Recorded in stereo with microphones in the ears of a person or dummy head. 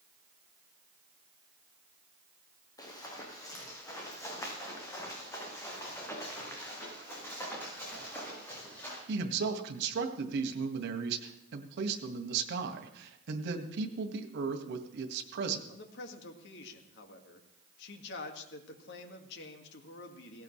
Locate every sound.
2.8 s running footsteps: 25° left (ahead or behind), 4 m; by 9.0 s 10° left (ahead or behind), 10.5 m
9.1 s a man speaking: 70° right (ahead or behind), 1.9 m
15.7 s a man speaking: 70° left (ahead or behind), 2 m